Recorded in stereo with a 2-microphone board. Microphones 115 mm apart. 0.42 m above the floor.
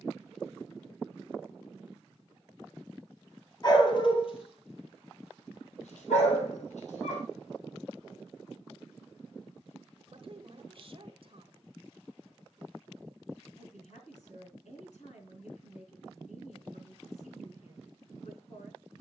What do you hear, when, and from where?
3.6 s a dog barking: 40° left (ahead or behind), 2.5 m; by 7.3 s 85° left, 4 m
10.1 s a woman speaking: 55° right (ahead or behind), 1.5 m
13.6 s a woman speaking: 80° left, 4 m